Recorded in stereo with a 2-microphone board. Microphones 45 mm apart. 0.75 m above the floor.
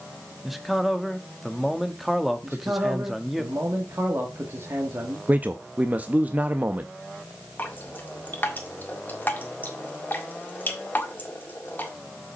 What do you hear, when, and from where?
0.4 s a man speaking: centre (ahead or behind), 1.1 m
2.4 s a man speaking: 55° right (ahead or behind), 1.7 m
5.3 s a man speaking: 35° right (ahead or behind), 0.6 m
7.6 s dripping: 40° left (ahead or behind), 1.7 m